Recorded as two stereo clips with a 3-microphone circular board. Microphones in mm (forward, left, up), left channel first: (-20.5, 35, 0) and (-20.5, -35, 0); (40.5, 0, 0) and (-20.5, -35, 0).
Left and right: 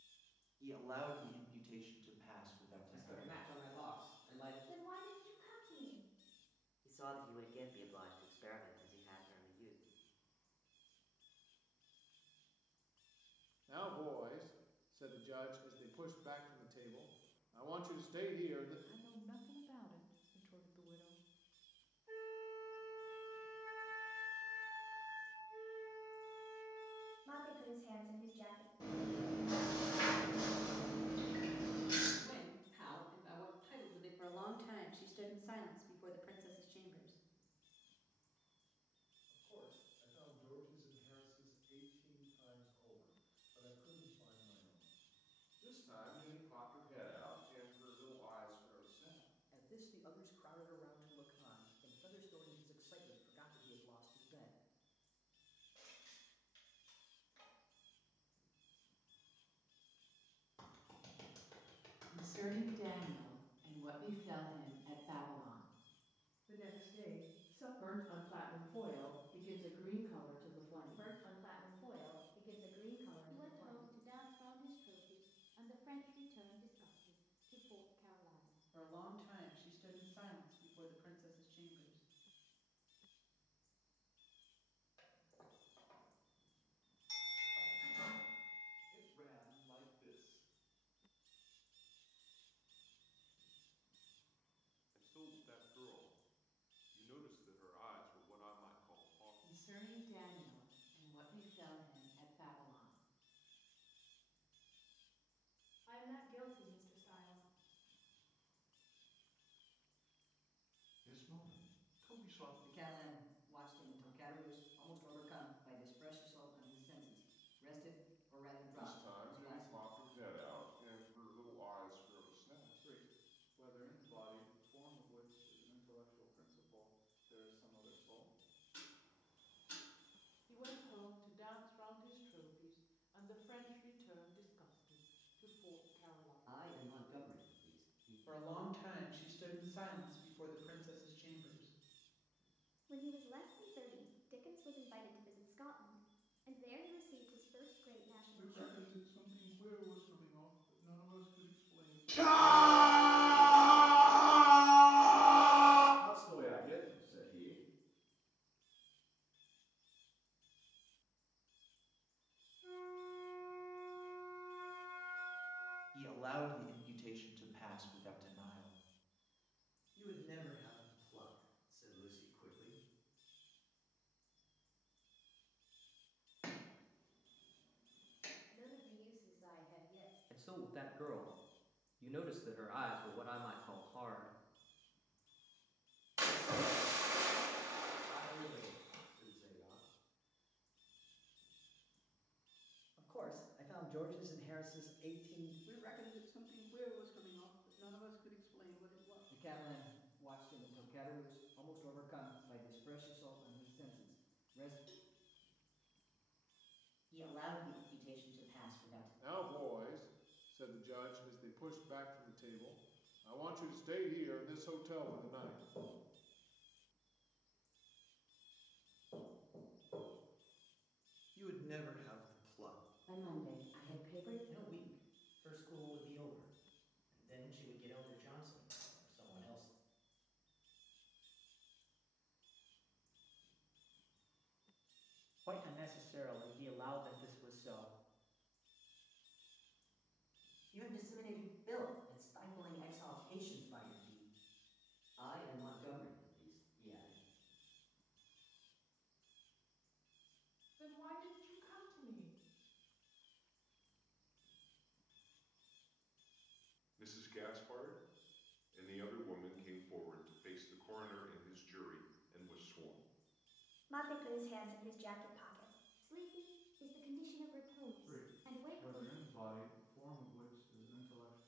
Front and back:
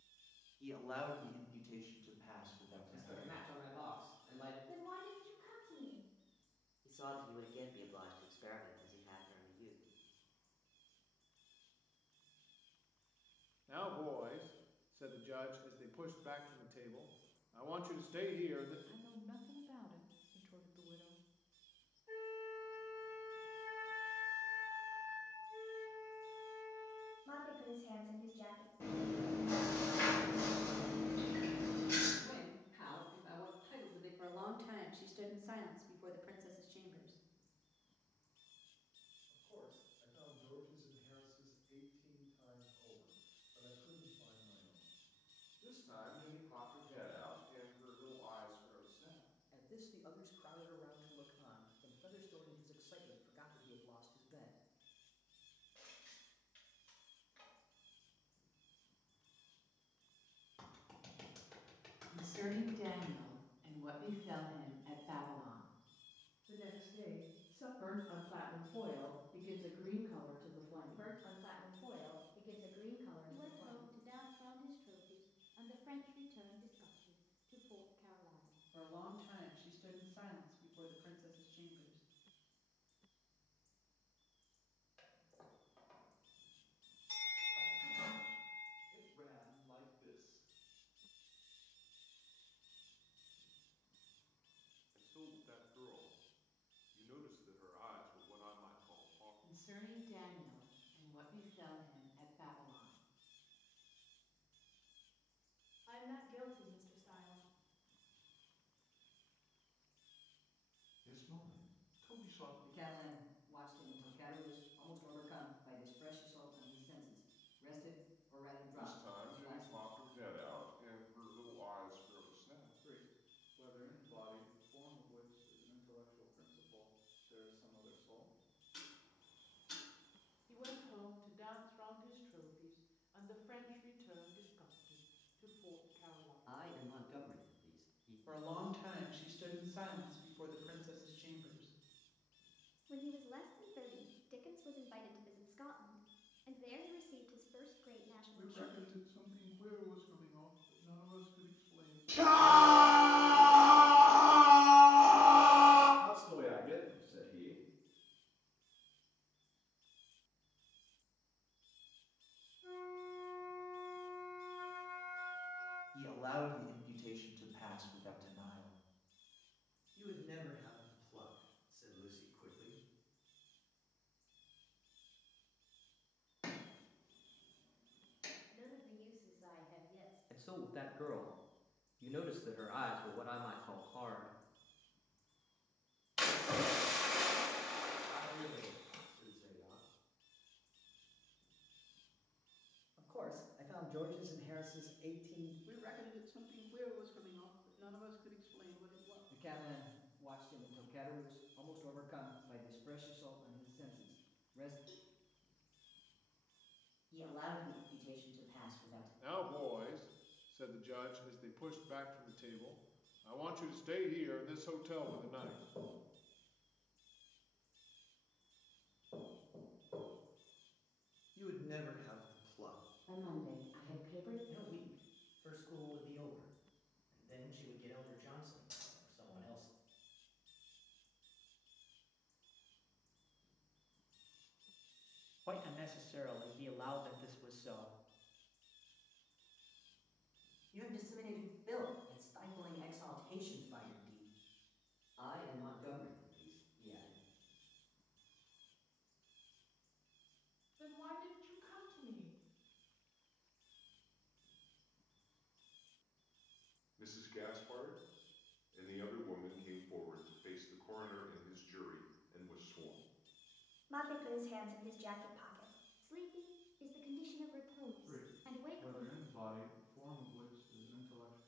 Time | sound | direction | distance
0.6 | a man speaking | 65° right | 0.8 m
2.9 | a man speaking | 95° left | 2.5 m
4.7 | a woman speaking | 80° left | 1.4 m
6.8 | a man speaking | 35° left | 0.7 m
13.7 | a man speaking | 90° right | 0.5 m
18.9 | a woman speaking | 140° left | 0.5 m
22.1 | a flute | 125° right | 0.8 m
27.2 | a woman speaking | 5° left | 1.5 m
28.8 | chewing | 85° left | 1.5 m
32.2 | a man speaking | 10° left | 1.8 m
34.2 | a woman speaking | 150° left | 0.7 m
39.3 | a man speaking | 40° left | 2 m
45.6 | a man speaking | 10° left | 2.0 m
49.5 | a man speaking | 55° left | 0.8 m
55.8 | crushing | 100° left | 1.6 m
60.6 | a clap | 115° left | 1.6 m
62.1 | a woman speaking | 100° right | 1.0 m
66.5 | a woman speaking | 30° left | 1.0 m
67.8 | a woman speaking | 65° left | 1.9 m
71.0 | a woman speaking | 50° left | 0.6 m
73.3 | a woman speaking | 110° right | 0.5 m
78.7 | a woman speaking | 20° left | 2.0 m
85.0 | a toilet flushing | 110° left | 1.2 m
87.1 | a bell | 85° left | 1.6 m
88.9 | a man speaking | 35° left | 2.5 m
95.0 | a man speaking | 160° left | 0.7 m
99.4 | a woman speaking | 75° left | 1.1 m
105.9 | a woman speaking | 125° left | 1.8 m
111.0 | a man speaking | 10° right | 1.2 m
112.6 | a man speaking | straight ahead | 1.5 m
118.7 | a man speaking | 105° right | 0.8 m
122.8 | a man speaking | 60° left | 2.5 m
128.7 | ticking | 110° left | 1.5 m
130.5 | a woman speaking | 85° left | 0.9 m
136.5 | a man speaking | 60° right | 0.9 m
138.3 | a woman speaking | 135° left | 1.5 m
142.9 | a woman speaking | 40° right | 0.7 m
148.3 | a man speaking | 75° left | 1.5 m
152.1 | a scream | 160° left | 1.0 m
156.0 | a man speaking | 140° left | 2.5 m
162.6 | a flute | 55° left | 2 m
165.9 | a man speaking | 10° left | 0.8 m
170.0 | a man speaking | 100° left | 1.8 m
176.4 | chopping | 35° left | 1.1 m
178.5 | a woman speaking | 85° left | 0.9 m
180.3 | a man speaking | 20° right | 0.5 m
186.2 | a splash | 60° right | 1.0 m
188.1 | a man speaking | 40° left | 2 m
193.0 | a man speaking | 160° left | 0.8 m
195.7 | a man speaking | 140° left | 0.8 m
199.3 | a man speaking | 110° left | 0.6 m
204.9 | a cowbell | 5° left | 0.9 m
207.1 | a man speaking | 20° left | 2.0 m
209.2 | a man speaking | 70° right | 0.5 m
215.1 | knocking | 110° left | 2.0 m
221.4 | a man speaking | 5° left | 0.7 m
223.1 | a woman speaking | 55° left | 2 m
224.5 | a man speaking | 5° right | 1.2 m
228.7 | scissors | 140° left | 1.1 m
235.5 | a man speaking | 50° right | 0.6 m
240.7 | a man speaking | 145° left | 1.6 m
245.2 | a man speaking | 40° left | 1.9 m
250.8 | a woman speaking | 110° left | 2 m
257.0 | a man speaking | 5° left | 0.9 m
263.9 | a woman speaking | 155° left | 0.9 m
266.0 | a woman speaking | 100° right | 0.6 m
268.1 | a man speaking | 145° left | 1.7 m